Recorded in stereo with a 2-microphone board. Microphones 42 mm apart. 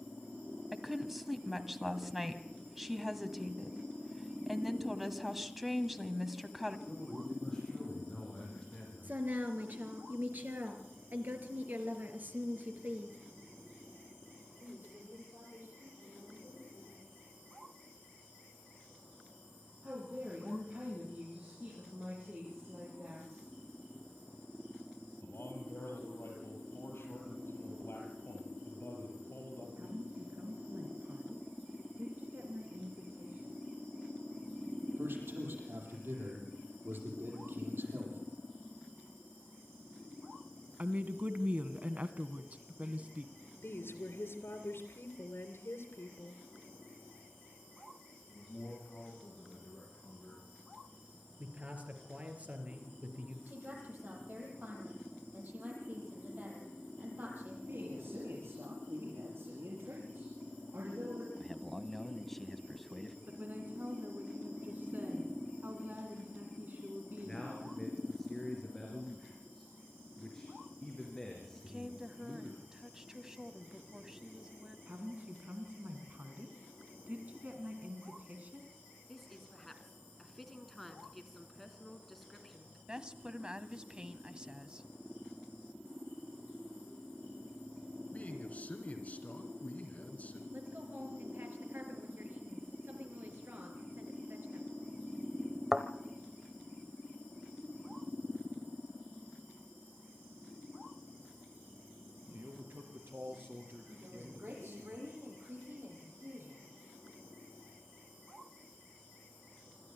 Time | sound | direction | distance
0.7 | a woman speaking | 5° right (ahead or behind) | 1.3 m
6.9 | a man speaking | 15° left (ahead or behind) | 10 m
9.0 | a woman speaking | 50° right (ahead or behind) | 3 m
14.6 | a woman speaking | 65° right (ahead or behind) | 6 m
19.8 | a woman speaking | 35° right (ahead or behind) | 6 m
25.2 | a man speaking | 70° left (ahead or behind) | 7 m
29.8 | a woman speaking | 50° right (ahead or behind) | 2.5 m
35.0 | a man speaking | 70° right (ahead or behind) | 7.5 m
40.8 | a woman speaking | 40° right (ahead or behind) | 1.3 m
43.6 | a woman speaking | 70° left (ahead or behind) | 3 m
48.3 | a man speaking | 40° left (ahead or behind) | 10 m
51.4 | a man speaking | 35° right (ahead or behind) | 4 m
53.5 | a woman speaking | 45° right (ahead or behind) | 7 m
57.7 | a man speaking | 70° right (ahead or behind) | 5.5 m
61.4 | a man speaking | 5° left (ahead or behind) | 1.1 m
63.3 | a woman speaking | 50° right (ahead or behind) | 2 m
67.2 | a man speaking | 10° left (ahead or behind) | 4 m
71.5 | a woman speaking | 15° right (ahead or behind) | 1.1 m
74.9 | a woman speaking | 40° right (ahead or behind) | 2.5 m
79.1 | a woman speaking | centre (ahead or behind) | 2.5 m
82.9 | a woman speaking | 25° right (ahead or behind) | 1.0 m
88.1 | a man speaking | 35° left (ahead or behind) | 2.5 m
90.5 | a woman speaking | 60° right (ahead or behind) | 4.5 m
95.7 | a thud | 5° right (ahead or behind) | 1.5 m
102.3 | a man speaking | 60° right (ahead or behind) | 4 m
104.0 | a woman speaking | 70° right (ahead or behind) | 8 m